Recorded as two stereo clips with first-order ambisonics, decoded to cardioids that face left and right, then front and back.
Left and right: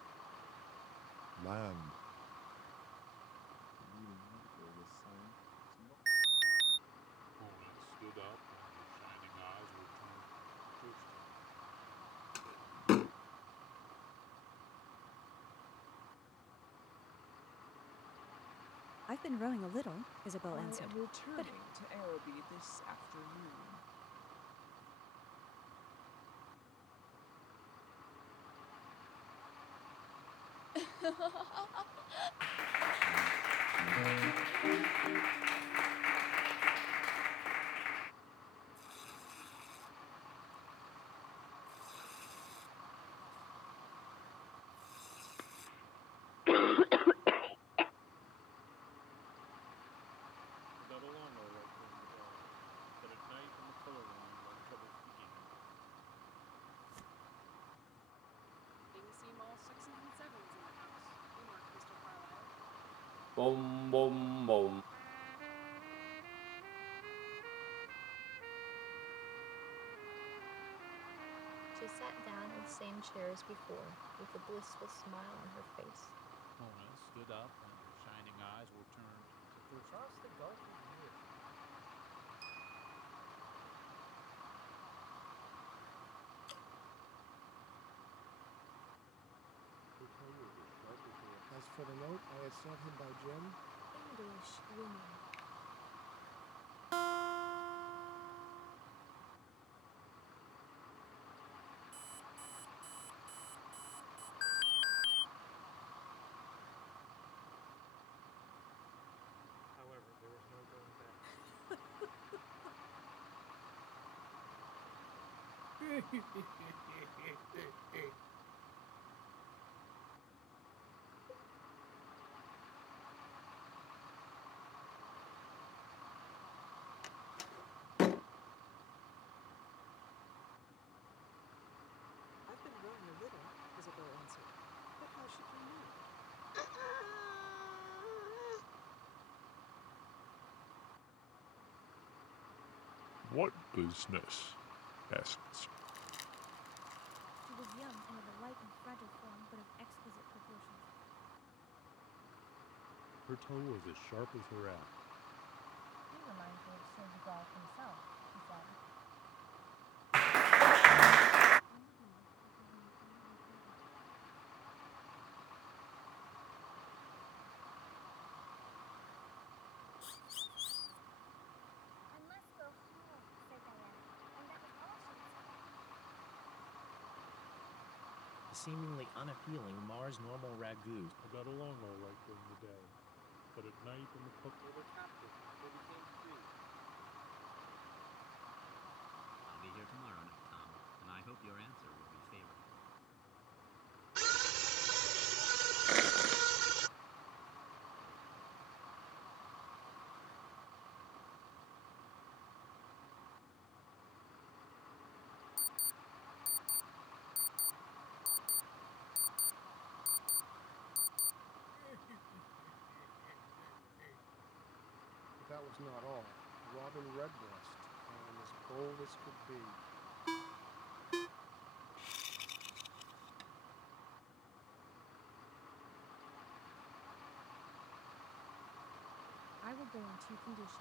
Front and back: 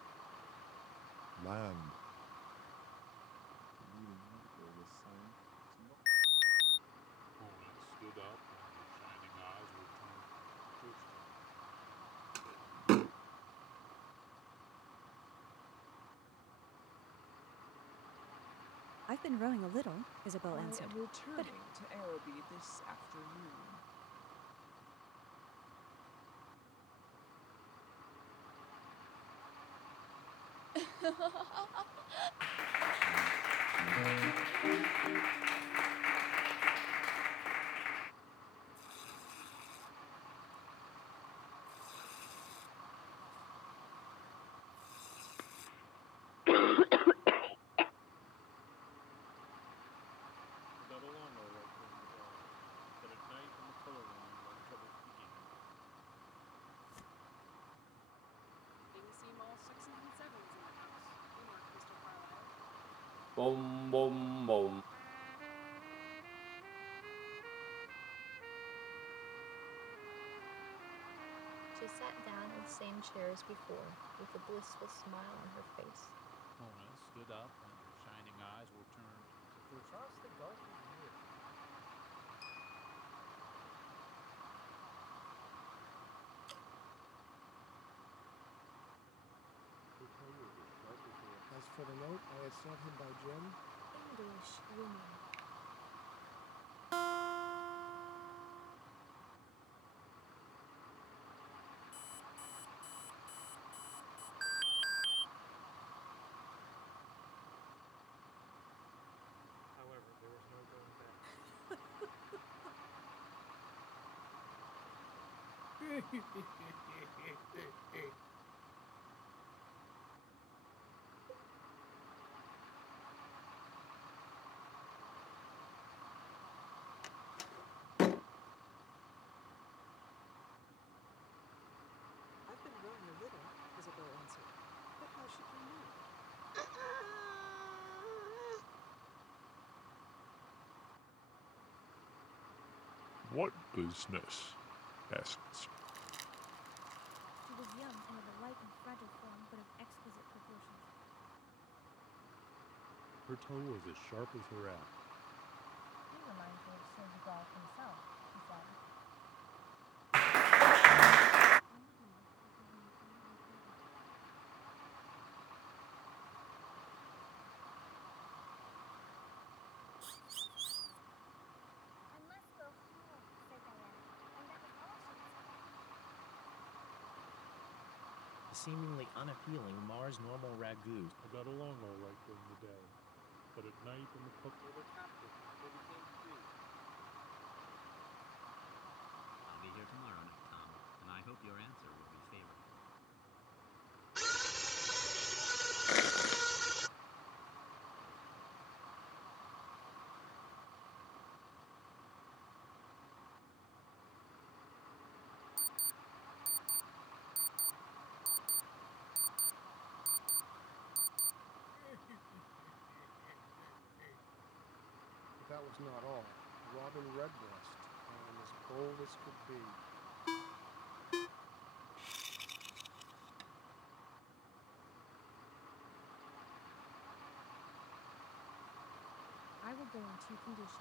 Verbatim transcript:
Land. Coleman stood up and his shining eyes were turned to Tristan. I've been rowing a little, Isabel answered. I am returning but... to Araby this afternoon. Boom, boom, boom. She sat down in the same chair as before, with a blissful smile on her face. Mona stood up, and her shining eyes were turned to Across the gulf is near. As for the note, I had sent him by Jim. English woman. However, there was no going back. Isabel answered. But how should you know? What business? asked. He was young and of a light and fragile form, but of exquisite proportions. Her tongue was as sharp as her axe. He reminds me of Sir Godolph himself, he said. Seemingly unappealing Mars normal ragout. I got along all right during the day, but at night in the cook were captive before we came free. I'll be here tomorrow night, Tom, and I hope your answer will be favorable. That was not all. Robin Redbreast, and as bold as could be. I will go on two conditions.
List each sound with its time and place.
1.4 s a man speaking: 120° right; by 6.0 s 140° left
6.1 s an alarm: 15° right
7.4 s a man speaking: 120° right
12.3 s a door slam: 140° left
19.1 s a woman speaking: 165° left
20.5 s a woman speaking: 70° left
30.8 s laughter: 145° left
32.4 s a clap: 50° left
38.8 s tearing paper: 20° left
45.4 s a cough: 30° left
50.8 s a man speaking: 70° right
56.8 s tearing paper: 55° right
58.9 s a woman speaking: 25° right
63.4 s singing: 120° right
64.9 s a trumpet: 115° right
71.8 s a woman speaking: 160° right
76.6 s a man speaking: 95° right
79.8 s a man speaking: 85° right
82.4 s a clink: 55° right
86.5 s dripping: 115° left
90.0 s a man speaking: 115° right
91.5 s a man speaking: 45° right
93.9 s a woman speaking: 165° left
95.3 s a finger snap: 175° left
96.9 s a guitar: 130° right
101.9 s an alarm clock: 30° right
104.4 s an alarm: 95° left
109.8 s a man speaking: 165° right
111.2 s a giggle: 100° left
115.8 s laughter: 75° right
121.3 s a cowbell: 155° left
127.0 s a door slam: 45° left
132.5 s a woman speaking: 70° left
136.5 s a scream: 120° left
143.2 s a man speaking: 80° left
145.8 s crumpling: 130° left
147.4 s a woman speaking: 15° left
153.3 s a man speaking: 105° left
156.1 s a woman speaking: 30° right
160.1 s a clap: 140° right
161.7 s a woman speaking: 80° left
170.0 s a siren: 130° left
172.1 s a woman speaking: 75° right
178.5 s a man speaking: 15° left
181.2 s a man speaking: 135° left
184.6 s a man speaking: 70° right
189.5 s a man speaking: 5° left
194.2 s a scream: 90° right
195.9 s crushing: 35° right
205.6 s an alarm: 125° left
211.7 s laughter: 35° left
215.4 s a man speaking: 160° right
220.3 s a ringtone: 10° right
222.0 s a whoosh: 90° left
223.4 s tapping: 150° right
229.6 s a woman speaking: 40° right